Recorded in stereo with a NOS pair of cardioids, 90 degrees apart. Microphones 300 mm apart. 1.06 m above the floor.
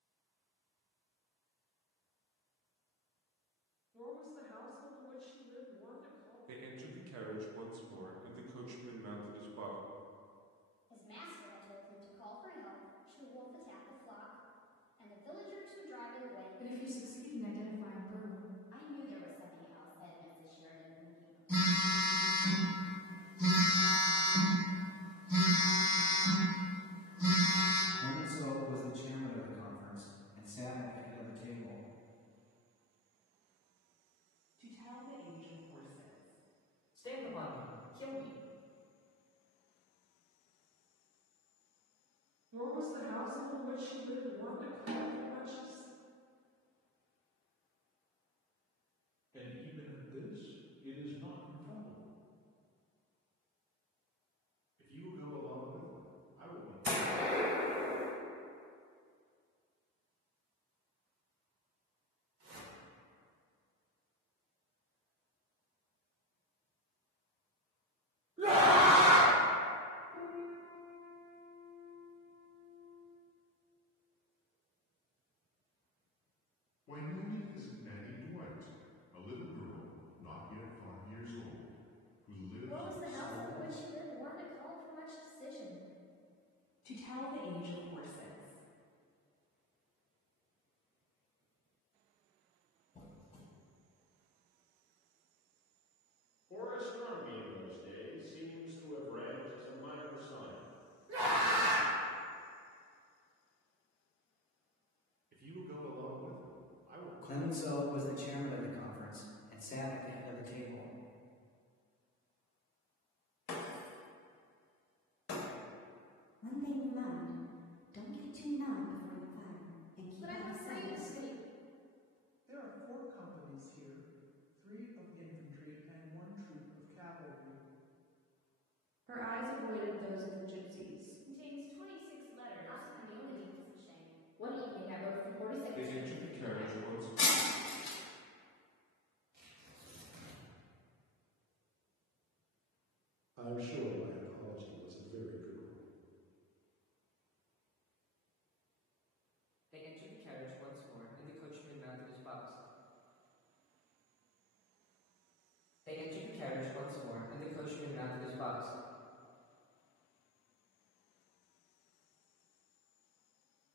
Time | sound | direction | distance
3.9 | a woman speaking | straight ahead | 0.8 m
6.5 | a man speaking | 60° right | 0.5 m
10.9 | a woman speaking | 20° left | 0.9 m
16.6 | a woman speaking | 30° left | 0.9 m
18.7 | a woman speaking | 55° left | 0.7 m
21.5 | a phone buzzing | 5° left | 0.8 m
27.9 | a man speaking | 20° left | 1.0 m
34.6 | a woman speaking | 60° right | 0.9 m
37.0 | a man speaking | 15° left | 0.7 m
42.5 | a woman speaking | 70° right | 1.1 m
44.9 | a snare drum | 55° right | 0.9 m
49.3 | a man speaking | 5° right | 0.5 m
54.8 | a man speaking | 60° right | 0.9 m
56.9 | a gunshot | 25° left | 1.0 m
62.4 | a whoosh | 60° right | 0.7 m
68.4 | a scream | 25° right | 0.5 m
70.1 | a piano | 65° right | 1.0 m
76.9 | a man speaking | 45° left | 0.8 m
82.7 | a woman speaking | 20° left | 0.9 m
86.8 | a woman speaking | 70° left | 0.7 m
93.0 | a squeak | 25° left | 0.9 m
96.5 | a man speaking | 30° left | 0.6 m
101.1 | a scream | 70° right | 0.9 m
105.3 | a man speaking | 35° right | 0.5 m
107.2 | a man speaking | 30° left | 0.6 m
113.5 | breaking glass | 50° left | 0.6 m
116.4 | a woman speaking | 30° left | 0.9 m
120.2 | a woman speaking | 30° left | 0.7 m
122.5 | a woman speaking | 10° right | 0.7 m
129.1 | a woman speaking | 40° right | 0.5 m
131.2 | a woman speaking | 70° right | 0.9 m
132.6 | a woman speaking | 60° right | 0.9 m
134.4 | a woman speaking | 35° left | 0.5 m
135.8 | a man speaking | 65° left | 0.7 m
137.2 | breaking glass | 45° left | 0.6 m
139.3 | tearing paper | 35° right | 0.8 m
143.4 | a man speaking | 60° right | 0.7 m
149.7 | a man speaking | 5° right | 0.5 m
155.9 | a man speaking | 20° left | 0.8 m